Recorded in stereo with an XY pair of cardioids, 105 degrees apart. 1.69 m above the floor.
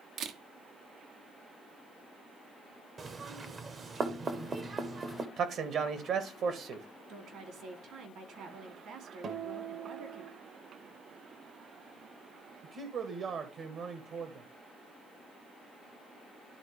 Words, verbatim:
Tucks in Johnny's dress for Sue. Don't try to save time by traveling faster than Will and Butter can. The keeper of the yard came running toward them.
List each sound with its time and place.
0.2 s a camera shutter: 65° right, 1.2 m
3.0 s knocking: 35° right, 1.1 m
5.4 s a man speaking: 60° right, 1.8 m
7.1 s a woman speaking: 65° right, 3.5 m
9.2 s a guitar: 50° right, 1.4 m
12.6 s a man speaking: 55° right, 1.6 m